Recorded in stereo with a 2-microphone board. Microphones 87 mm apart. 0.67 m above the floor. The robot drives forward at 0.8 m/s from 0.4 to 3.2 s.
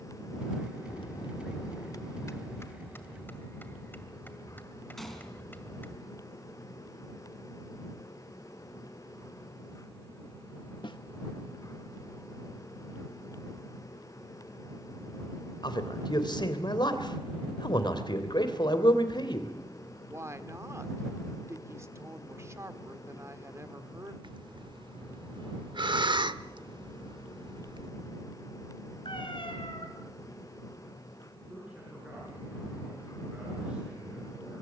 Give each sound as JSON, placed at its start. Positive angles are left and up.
{"t": 0.9, "sound": "a bell", "side_deg": 75, "distance_m": 0.9}
{"t": 5.0, "sound": "a gunshot", "side_deg": 5, "distance_m": 3.5}
{"t": 10.8, "sound": "a snare drum", "side_deg": 65, "distance_m": 1.0}
{"t": 15.6, "sound": "a man speaking", "side_deg": 55, "distance_m": 3.0}
{"t": 20.1, "sound": "a woman speaking", "side_deg": -35, "distance_m": 1.5}
{"t": 24.2, "sound": "breathing", "side_deg": -60, "distance_m": 0.7}
{"t": 29.1, "sound": "a cat meowing", "side_deg": 75, "distance_m": 3.5}
{"t": 31.5, "sound": "a man speaking", "side_deg": -15, "distance_m": 8.5}